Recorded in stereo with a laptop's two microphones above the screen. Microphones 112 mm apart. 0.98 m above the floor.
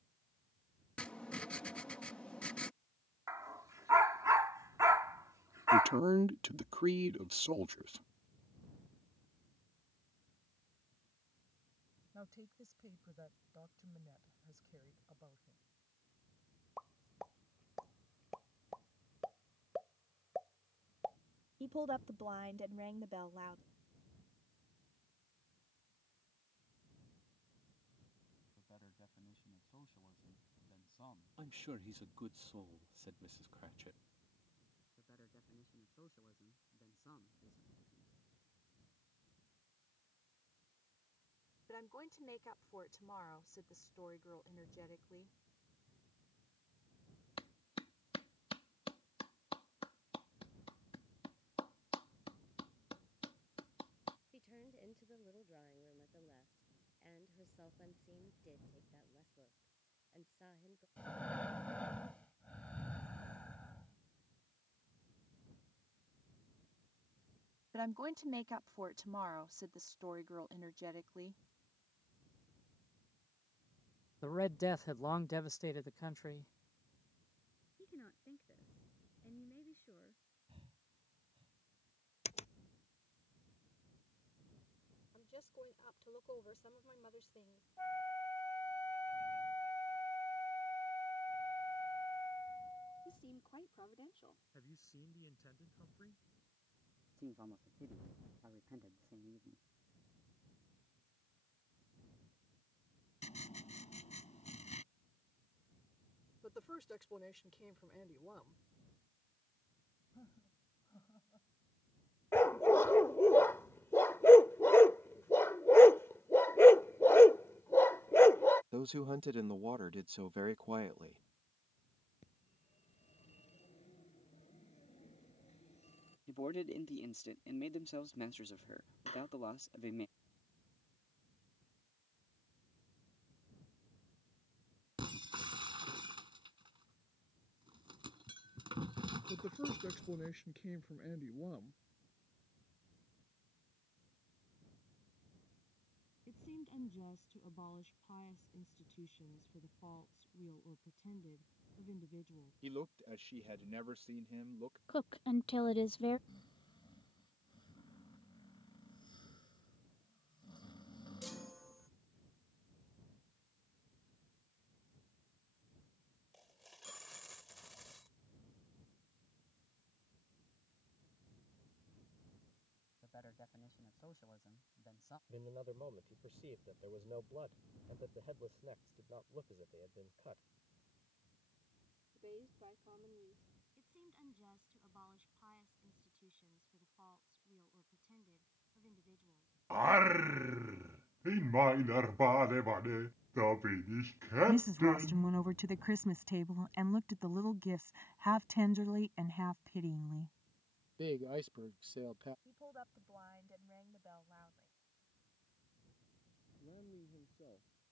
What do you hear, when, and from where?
1.0 s writing: 10° left (ahead or behind)
3.3 s a dog barking: 30° right (ahead or behind)
5.7 s a man speaking: 60° right (ahead or behind)
12.1 s a woman speaking: 30° right (ahead or behind)
16.8 s a pop: centre (ahead or behind)
21.6 s a woman speaking: 70° right (ahead or behind)
28.6 s a man speaking: 50° left (ahead or behind)
31.4 s a man speaking: 60° right (ahead or behind)
35.0 s a man speaking: 30° left (ahead or behind)
41.7 s a woman speaking: 30° left (ahead or behind)
47.4 s a clap: 55° left (ahead or behind)
54.3 s a woman speaking: 5° right (ahead or behind)
61.0 s breathing: 10° left (ahead or behind)
67.7 s a woman speaking: 35° right (ahead or behind)
74.2 s a man speaking: 30° left (ahead or behind)
77.8 s a woman speaking: 20° left (ahead or behind)
80.5 s breathing: 60° right (ahead or behind)
82.2 s a finger snap: 75° left (ahead or behind)
85.1 s a woman speaking: 65° left (ahead or behind)
87.8 s a flute: 20° left (ahead or behind)
93.0 s a woman speaking: 50° left (ahead or behind)
94.5 s a man speaking: 30° left (ahead or behind)
97.2 s a man speaking: 25° right (ahead or behind)
103.2 s writing: 85° left
106.4 s a woman speaking: centre (ahead or behind)
110.1 s laughter: 30° left (ahead or behind)
112.3 s a dog barking: 20° left (ahead or behind)
118.7 s a man speaking: 55° right (ahead or behind)
122.2 s a phone ringing: 75° left (ahead or behind)
126.3 s a man speaking: 70° left (ahead or behind)
129.1 s a clap: 75° left (ahead or behind)
135.0 s breaking glass: 50° right (ahead or behind)
139.3 s a woman speaking: 5° right (ahead or behind)
146.3 s a woman speaking: 85° left
152.6 s a man speaking: 60° right (ahead or behind)
154.9 s a woman speaking: 55° left (ahead or behind)
156.3 s snoring: 40° left (ahead or behind)
161.2 s a chime: centre (ahead or behind)
166.3 s a dropped coin: centre (ahead or behind)
173.0 s a man speaking: 35° left (ahead or behind)
175.3 s a man speaking: 75° right (ahead or behind)
182.2 s a woman speaking: 75° right (ahead or behind)
183.8 s a woman speaking: 10° right (ahead or behind)
189.7 s singing: 25° right (ahead or behind)
194.5 s a woman speaking: 20° right (ahead or behind)
201.0 s a man speaking: 45° right (ahead or behind)
202.4 s a woman speaking: 25° right (ahead or behind)
206.6 s a man speaking: 65° left (ahead or behind)